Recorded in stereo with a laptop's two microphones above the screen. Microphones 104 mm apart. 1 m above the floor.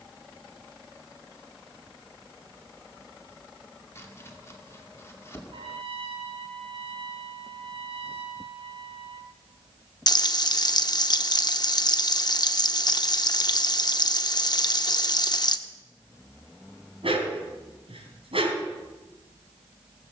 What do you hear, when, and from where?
4.0 s chopping: 30° left (ahead or behind), 2 m
5.5 s a trumpet: 70° right (ahead or behind), 4 m
10.1 s frying: 45° left (ahead or behind), 0.7 m
17.0 s a dog barking: 70° right (ahead or behind), 4 m